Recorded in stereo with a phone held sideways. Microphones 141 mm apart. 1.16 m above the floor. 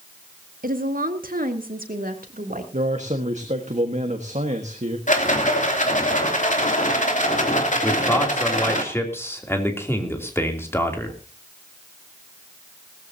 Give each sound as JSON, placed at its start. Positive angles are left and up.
{"t": 0.6, "sound": "a woman speaking", "side_deg": -80, "distance_m": 1.2}
{"t": 2.7, "sound": "a man speaking", "side_deg": -55, "distance_m": 1.4}
{"t": 5.1, "sound": "a rattle", "side_deg": 65, "distance_m": 3.0}
{"t": 7.8, "sound": "a man speaking", "side_deg": 15, "distance_m": 3.0}